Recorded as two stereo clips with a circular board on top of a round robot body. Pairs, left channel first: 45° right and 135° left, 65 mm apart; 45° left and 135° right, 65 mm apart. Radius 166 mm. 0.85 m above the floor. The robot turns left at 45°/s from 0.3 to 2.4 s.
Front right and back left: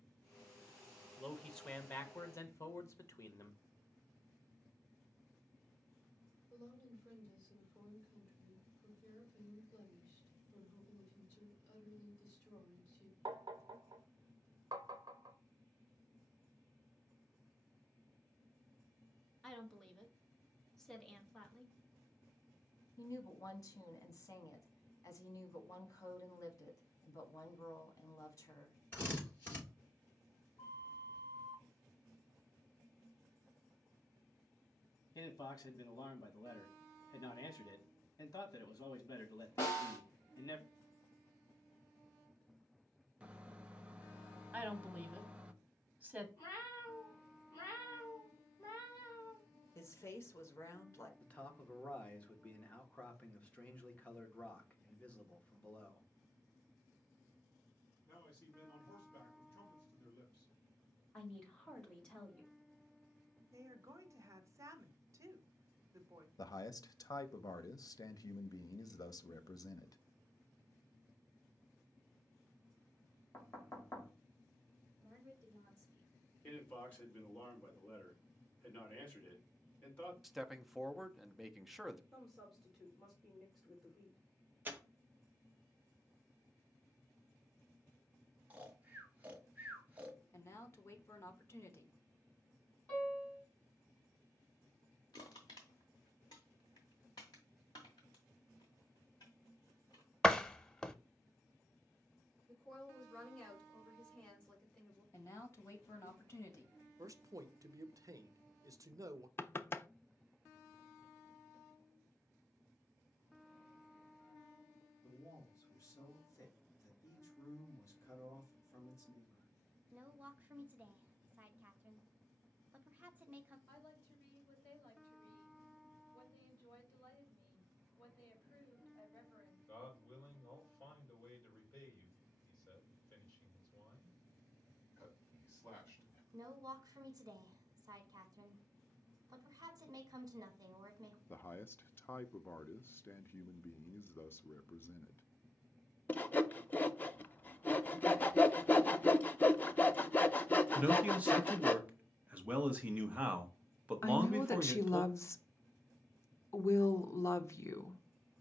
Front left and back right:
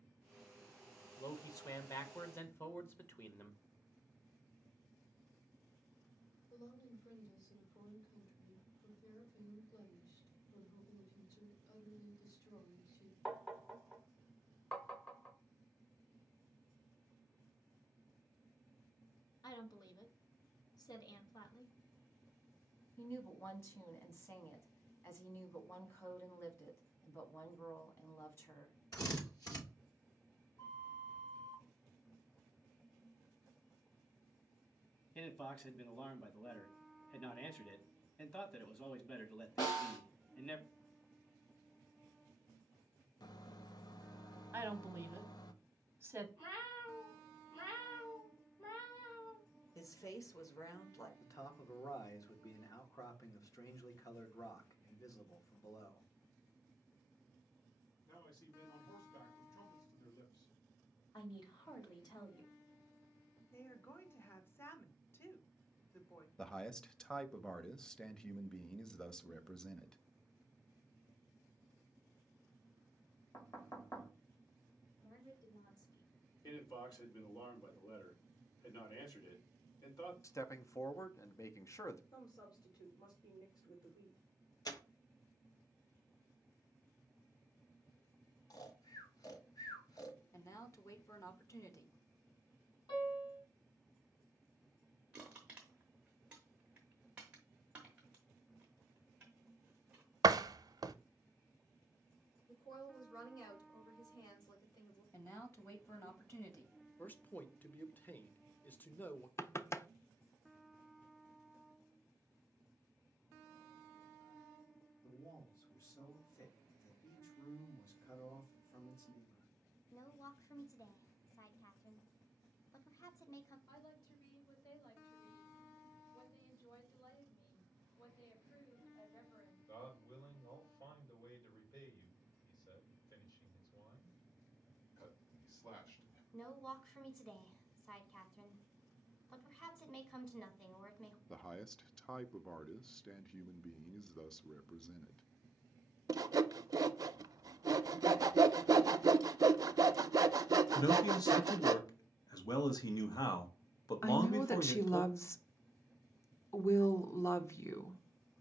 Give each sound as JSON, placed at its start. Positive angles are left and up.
{"t": 1.2, "sound": "a man speaking", "azimuth_deg": 50, "distance_m": 1.1}
{"t": 6.5, "sound": "a woman speaking", "azimuth_deg": 15, "distance_m": 4.0}
{"t": 13.2, "sound": "tapping", "azimuth_deg": 130, "distance_m": 0.6}
{"t": 14.7, "sound": "tapping", "azimuth_deg": 120, "distance_m": 0.9}
{"t": 19.4, "sound": "a woman speaking", "azimuth_deg": 35, "distance_m": 1.5}
{"t": 23.0, "sound": "a woman speaking", "azimuth_deg": -5, "distance_m": 1.7}
{"t": 28.9, "sound": "a drill", "azimuth_deg": 15, "distance_m": 4.0}
{"t": 30.6, "sound": "a flute", "azimuth_deg": 5, "distance_m": 3.5}
{"t": 35.1, "sound": "a man speaking", "azimuth_deg": -20, "distance_m": 1.2}
{"t": 39.6, "sound": "a snare drum", "azimuth_deg": 10, "distance_m": 0.9}
{"t": 43.2, "sound": "a microwave", "azimuth_deg": 60, "distance_m": 0.6}
{"t": 44.5, "sound": "a woman speaking", "azimuth_deg": -170, "distance_m": 1.0}
{"t": 46.4, "sound": "a cat meowing", "azimuth_deg": 0, "distance_m": 1.2}
{"t": 49.8, "sound": "a woman speaking", "azimuth_deg": 5, "distance_m": 1.3}
{"t": 51.2, "sound": "a man speaking", "azimuth_deg": 20, "distance_m": 1.3}
{"t": 58.0, "sound": "a man speaking", "azimuth_deg": 15, "distance_m": 3.5}
{"t": 61.1, "sound": "a woman speaking", "azimuth_deg": 30, "distance_m": 3.0}
{"t": 63.5, "sound": "a woman speaking", "azimuth_deg": 95, "distance_m": 1.1}
{"t": 66.4, "sound": "a man speaking", "azimuth_deg": -35, "distance_m": 0.8}
{"t": 73.3, "sound": "knocking", "azimuth_deg": 10, "distance_m": 2.0}
{"t": 75.0, "sound": "a woman speaking", "azimuth_deg": 20, "distance_m": 3.5}
{"t": 76.4, "sound": "a man speaking", "azimuth_deg": 20, "distance_m": 3.0}
{"t": 80.2, "sound": "a man speaking", "azimuth_deg": 50, "distance_m": 0.8}
{"t": 82.1, "sound": "a woman speaking", "azimuth_deg": 45, "distance_m": 1.9}
{"t": 84.7, "sound": "tearing paper", "azimuth_deg": 75, "distance_m": 0.8}
{"t": 88.5, "sound": "snoring", "azimuth_deg": 65, "distance_m": 1.2}
{"t": 90.3, "sound": "a woman speaking", "azimuth_deg": 5, "distance_m": 1.1}
{"t": 92.9, "sound": "a piano", "azimuth_deg": 20, "distance_m": 4.0}
{"t": 95.1, "sound": "crushing", "azimuth_deg": -60, "distance_m": 0.6}
{"t": 100.2, "sound": "a door slam", "azimuth_deg": -125, "distance_m": 0.7}
{"t": 102.5, "sound": "a woman speaking", "azimuth_deg": 25, "distance_m": 2.5}
{"t": 105.1, "sound": "a woman speaking", "azimuth_deg": 0, "distance_m": 1.9}
{"t": 107.0, "sound": "a man speaking", "azimuth_deg": 105, "distance_m": 0.9}
{"t": 109.4, "sound": "knocking", "azimuth_deg": 5, "distance_m": 0.6}
{"t": 115.0, "sound": "a man speaking", "azimuth_deg": 0, "distance_m": 3.5}
{"t": 119.9, "sound": "a woman speaking", "azimuth_deg": 70, "distance_m": 1.1}
{"t": 123.7, "sound": "a woman speaking", "azimuth_deg": 15, "distance_m": 3.0}
{"t": 129.7, "sound": "a man speaking", "azimuth_deg": 20, "distance_m": 4.0}
{"t": 135.0, "sound": "a man speaking", "azimuth_deg": 10, "distance_m": 3.5}
{"t": 136.3, "sound": "a woman speaking", "azimuth_deg": 115, "distance_m": 1.5}
{"t": 141.3, "sound": "a man speaking", "azimuth_deg": -30, "distance_m": 0.6}
{"t": 146.1, "sound": "sawing", "azimuth_deg": -105, "distance_m": 0.5}
{"t": 150.8, "sound": "a man speaking", "azimuth_deg": 65, "distance_m": 0.9}
{"t": 154.0, "sound": "a woman speaking", "azimuth_deg": 0, "distance_m": 0.7}